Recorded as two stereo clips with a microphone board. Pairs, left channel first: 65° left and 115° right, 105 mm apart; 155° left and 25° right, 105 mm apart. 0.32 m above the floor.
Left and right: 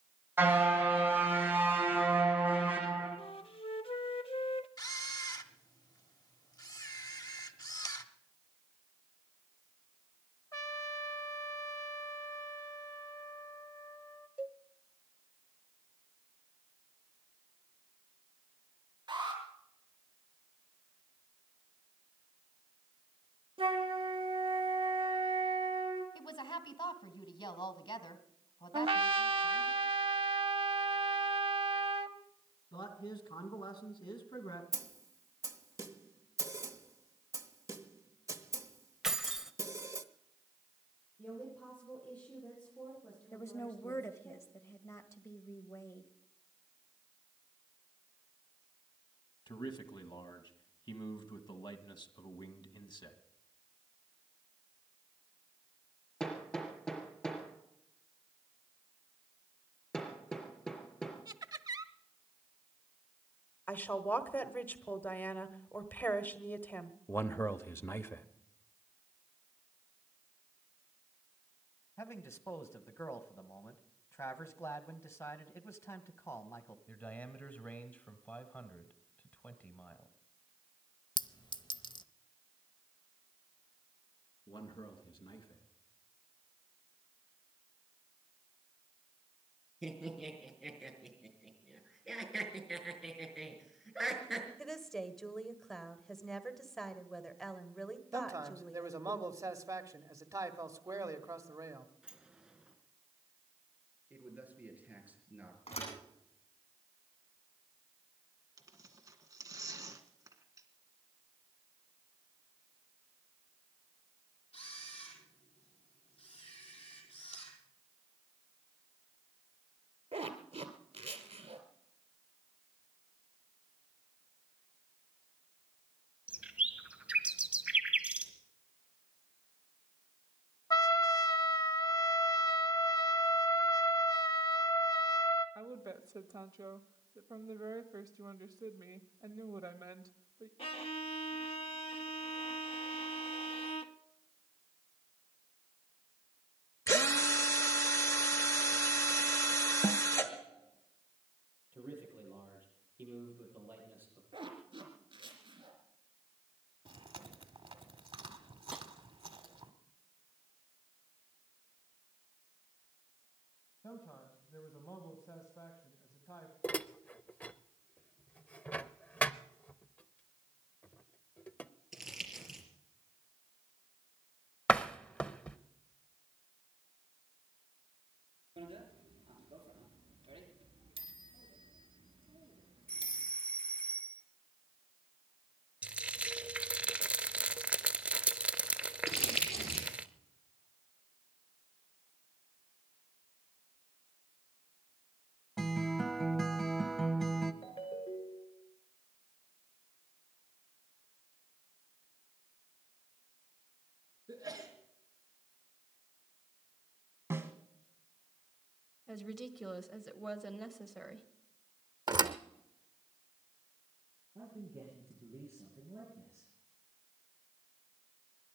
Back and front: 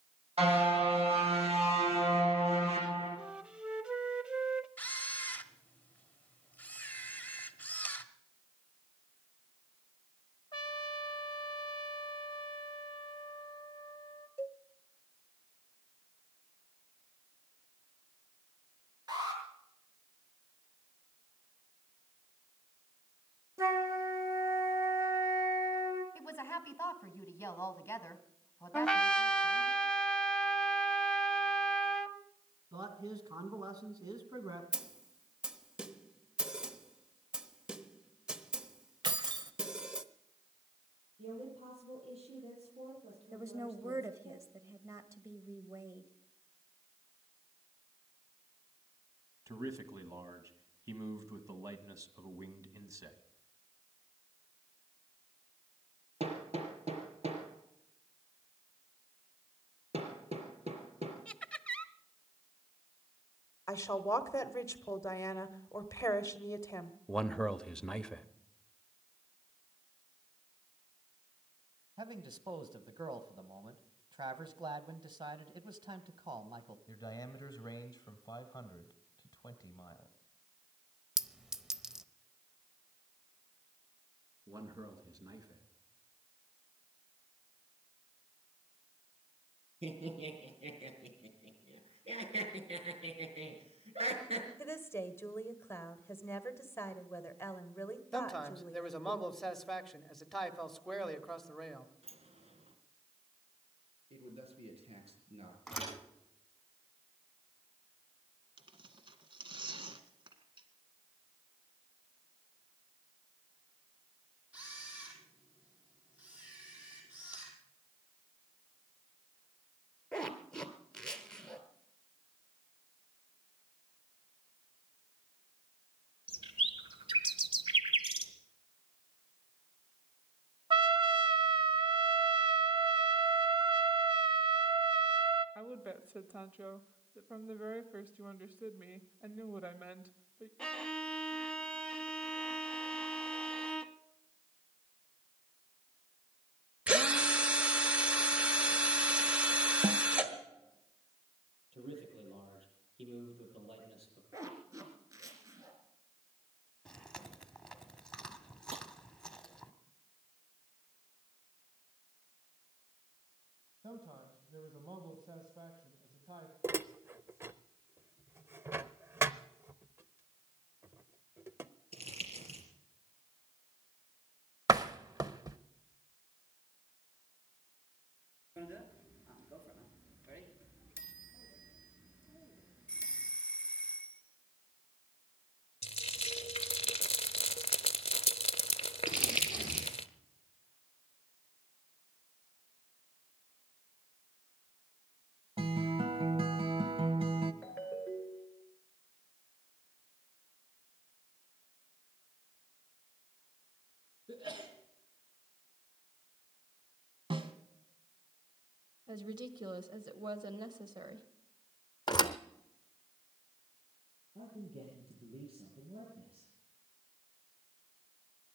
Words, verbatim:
It was a happy thought for you to yell all together. But that But his convalescence is progressing. The only possible issue thenceforth was there was no word of his that had not to be reweighed. Terrifically large, he moved with the lightness of a winged insect. I shall walk that ridgepole, Diana, or perish in the attempt. One hurled his knife at. Having disposed of the girl for the moment, Travers Gladwin decided it was time to call Michael. Their diameters range from five hundred to twenty miles. One hurled his knife at. To this day, Julia Cloud has never decided whether Ellen really thought Sometimes Julia there was a mumble of satisfaction as the tie fell squarely across the rail. It would thus be a taxed knock. I would bet, said Sancho, that from the very first you understood me and knew what I meant, but... Terrifically large, he moved with the lightness of... Sometimes there was a mumble of satisfaction as the tie... Wanna do it? Oh, go for it, man. Ready? As ridiculous as it was unnecessary. I've been getting to believe something like this.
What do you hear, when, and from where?
0.4 s a car horn: 40° right, 7.5 m
3.2 s a flute: 55° left, 0.6 m
4.8 s a camera shutter: 90° left, 1.1 m
10.5 s a trumpet: 120° left, 0.8 m
14.4 s a cowbell: 175° right, 0.8 m
19.1 s an alarm: 70° right, 8.5 m
23.6 s a flute: 85° right, 3.5 m
26.1 s a woman speaking: 90° left, 2 m
28.7 s a trumpet: 120° right, 0.9 m
32.7 s a man speaking: 30° left, 3 m
34.7 s a snare drum: 100° right, 1.1 m
39.0 s keys jangling: 30° right, 0.9 m
41.2 s a woman speaking: 10° right, 8 m
43.3 s a woman speaking: 20° left, 1.8 m
49.5 s a man speaking: 30° left, 1.9 m
56.2 s hammering: 15° right, 4 m
61.2 s laughter: 130° right, 1.1 m
63.7 s a woman speaking: 125° left, 1.1 m
67.1 s a man speaking: 85° left, 0.9 m
72.0 s a man speaking: 10° left, 1.6 m
76.9 s a man speaking: 135° left, 1.2 m
81.2 s a clink: 60° left, 0.7 m
84.5 s a man speaking: 30° left, 3.5 m
89.8 s laughter: 25° right, 5.5 m
94.6 s a woman speaking: 150° left, 1.4 m
98.1 s a man speaking: 120° right, 1.5 m
102.0 s a sliding door: 30° right, 2 m
104.1 s a man speaking: 40° right, 5.5 m
105.7 s a thud: 70° left, 8.5 m
108.6 s tearing paper: 60° right, 1.7 m
114.5 s a camera shutter: 55° left, 4.5 m
120.1 s a zipper: 120° right, 1.8 m
126.3 s a bird: 40° right, 1.6 m
130.7 s a trumpet: 15° left, 0.6 m
135.6 s a woman speaking: 90° right, 1.2 m
140.6 s a violin: 75° left, 0.9 m
146.9 s a drill: 45° left, 1.6 m
149.8 s a snare drum: 5° left, 0.5 m
151.7 s a man speaking: 40° right, 9.5 m
154.3 s a zipper: 80° right, 3.5 m
156.8 s chewing: 120° right, 1.6 m
158.7 s tapping: 30° right, 0.5 m
163.8 s a man speaking: 15° left, 2.5 m
166.6 s dishes clattering: 10° left, 0.6 m
171.9 s crumpling: 25° right, 4 m
174.7 s a door slam: 5° right, 0.9 m
178.6 s a bicycle bell: 90° right, 3.5 m
182.9 s a doorbell: 105° left, 1.5 m
185.8 s frying: 170° left, 0.7 m
189.1 s crumpling: 55° left, 5 m
195.6 s a guitar: 20° right, 0.9 m
197.6 s a ringtone: 80° left, 1.9 m
204.3 s a sneeze: 60° right, 5.5 m
207.3 s a snare drum: 50° right, 1.9 m
209.1 s a woman speaking: 20° right, 1.2 m
212.1 s a thud: 155° right, 0.9 m
214.3 s a man speaking: 50° right, 5.5 m